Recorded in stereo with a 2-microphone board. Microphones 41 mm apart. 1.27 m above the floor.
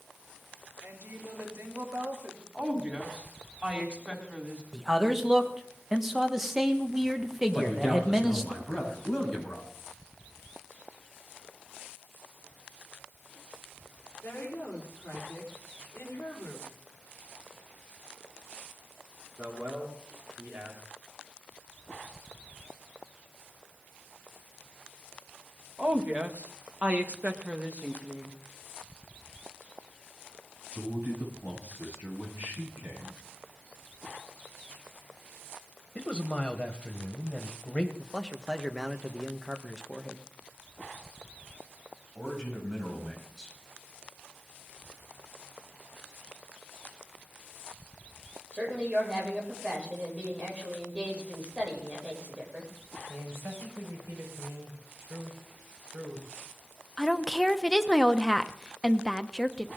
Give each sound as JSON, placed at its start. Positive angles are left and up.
{"t": 0.8, "sound": "a woman speaking", "side_deg": -85, "distance_m": 3.0}
{"t": 2.5, "sound": "a woman speaking", "side_deg": -35, "distance_m": 3.5}
{"t": 4.7, "sound": "a man speaking", "side_deg": -10, "distance_m": 1.6}
{"t": 7.5, "sound": "a man speaking", "side_deg": 5, "distance_m": 7.5}
{"t": 14.2, "sound": "a woman speaking", "side_deg": 45, "distance_m": 4.5}
{"t": 19.4, "sound": "a man speaking", "side_deg": -65, "distance_m": 3.0}
{"t": 25.8, "sound": "a woman speaking", "side_deg": -40, "distance_m": 1.4}
{"t": 30.7, "sound": "a man speaking", "side_deg": -50, "distance_m": 8.0}
{"t": 36.0, "sound": "a man speaking", "side_deg": 25, "distance_m": 1.3}
{"t": 38.0, "sound": "a man speaking", "side_deg": 5, "distance_m": 1.3}
{"t": 42.1, "sound": "a man speaking", "side_deg": -10, "distance_m": 8.0}
{"t": 48.5, "sound": "a woman speaking", "side_deg": -25, "distance_m": 7.0}
{"t": 53.1, "sound": "a man speaking", "side_deg": -90, "distance_m": 5.0}
{"t": 57.0, "sound": "a woman speaking", "side_deg": 10, "distance_m": 0.8}